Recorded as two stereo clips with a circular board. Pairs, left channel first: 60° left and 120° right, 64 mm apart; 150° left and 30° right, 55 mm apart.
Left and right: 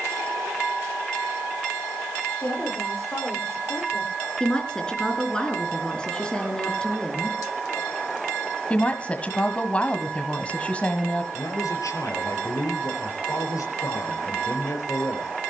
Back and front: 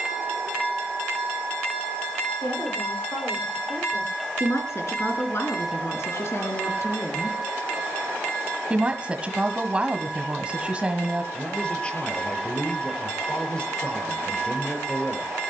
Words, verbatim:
The other guys followed his example. He might set Chicago wild with your voice if you sang in the auditorium. You might set Chicago wild with your voice if you sang in the auditorium. When I was a child, I believed that my father's dial had been there forever.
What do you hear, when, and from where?
2.4 s a woman speaking: 110° left, 7.5 m
4.4 s a woman speaking: 135° left, 3.5 m
8.7 s a woman speaking: 15° left, 1.5 m
11.3 s a man speaking: 80° left, 6 m